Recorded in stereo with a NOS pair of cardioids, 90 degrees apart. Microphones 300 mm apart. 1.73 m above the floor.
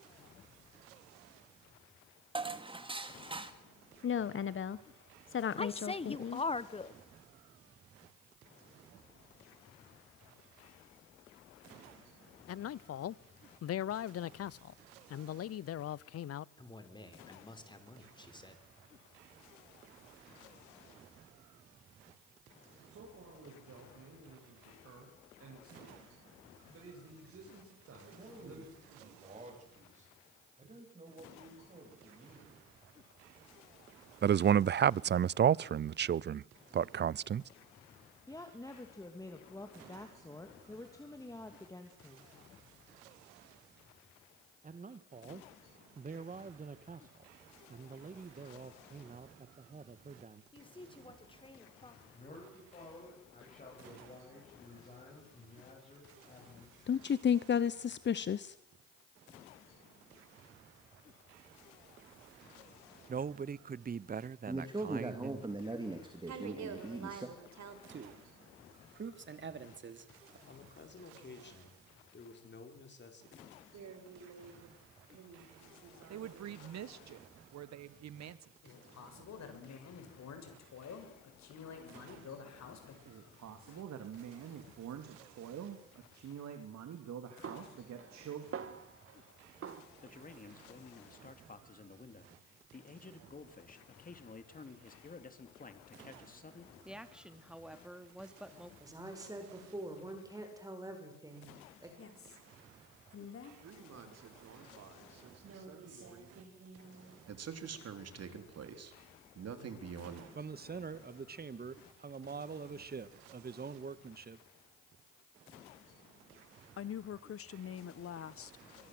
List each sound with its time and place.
2.4 s dishes clattering: 20° right, 2 m
4.0 s a woman speaking: 45° left, 1.1 m
5.6 s a woman speaking: 20° left, 1.2 m
12.5 s a man speaking: 50° left, 0.7 m
16.6 s a man speaking: 15° left, 4 m
22.9 s a man speaking: 50° right, 7.5 m
28.1 s a man speaking: 25° right, 9.5 m
34.2 s a man speaking: 35° right, 0.5 m
38.3 s a woman speaking: 10° left, 2.5 m
44.6 s a man speaking: 25° right, 1.6 m
50.5 s a woman speaking: 15° left, 4.5 m
52.1 s a man speaking: 25° left, 9 m
56.9 s a woman speaking: 40° left, 0.8 m
63.1 s a man speaking: 30° right, 0.7 m
64.5 s a man speaking: 15° right, 3 m
66.3 s a woman speaking: 65° right, 5.5 m
67.9 s a man speaking: 40° right, 3 m
70.5 s a man speaking: 35° left, 5.5 m
73.7 s a woman speaking: 65° right, 5 m
76.1 s a woman speaking: 60° right, 1.6 m
78.6 s a man speaking: 60° left, 7 m
83.0 s a man speaking: 65° right, 3 m
87.4 s a snare drum: 45° right, 2 m
90.0 s a man speaking: 30° left, 3 m
96.8 s a woman speaking: 5° right, 2.5 m
98.8 s a woman speaking: 10° right, 6 m
102.0 s a woman speaking: 45° left, 4 m
103.6 s a man speaking: 60° right, 5 m
105.4 s a woman speaking: 55° right, 8 m
107.3 s a man speaking: 55° right, 3.5 m
110.3 s a man speaking: 30° right, 1.8 m
116.8 s a woman speaking: 50° left, 1.1 m